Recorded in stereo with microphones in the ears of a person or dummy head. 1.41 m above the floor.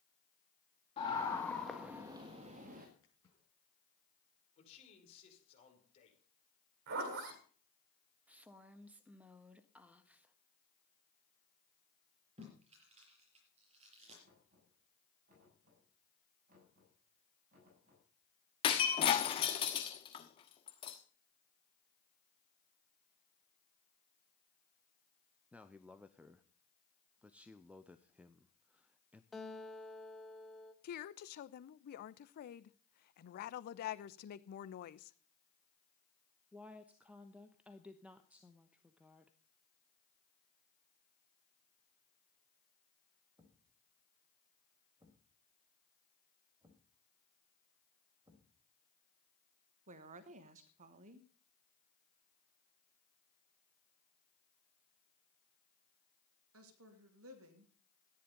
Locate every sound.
1.0 s a scream: 35° left (ahead or behind), 2 m; by 2.9 s 50° right (ahead or behind), 2 m
3.0 s a splash: 30° left (ahead or behind), 6 m
4.6 s a man speaking: 40° left (ahead or behind), 5.5 m
6.9 s a zipper: 60° right (ahead or behind), 2.5 m
8.3 s a woman speaking: 5° right (ahead or behind), 1.4 m
12.4 s tape being pulled: 30° right (ahead or behind), 6 m
14.2 s knocking: 45° right (ahead or behind), 7.5 m
18.6 s breaking glass: 20° left (ahead or behind), 1.3 m
25.5 s a man speaking: 5° right (ahead or behind), 0.6 m
29.3 s a guitar: centre (ahead or behind), 1.0 m
30.8 s a woman speaking: 45° left (ahead or behind), 0.8 m
36.5 s a woman speaking: 5° right (ahead or behind), 0.9 m
43.4 s a thud: 20° right (ahead or behind), 2.5 m
49.9 s a woman speaking: 45° right (ahead or behind), 1.2 m
56.5 s a woman speaking: 75° right (ahead or behind), 3 m